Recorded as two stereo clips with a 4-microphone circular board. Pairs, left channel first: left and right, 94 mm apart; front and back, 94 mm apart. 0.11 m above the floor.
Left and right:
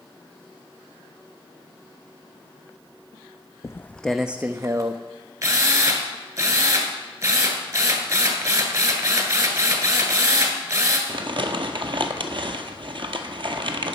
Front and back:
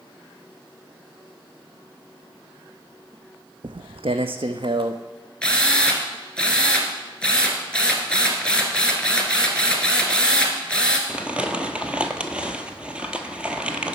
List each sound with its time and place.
3.6 s footsteps: 150° left, 0.5 m; by 5.0 s 140° right, 0.8 m
5.4 s a drill: 75° right, 1.3 m
11.1 s crumpling: 105° right, 0.7 m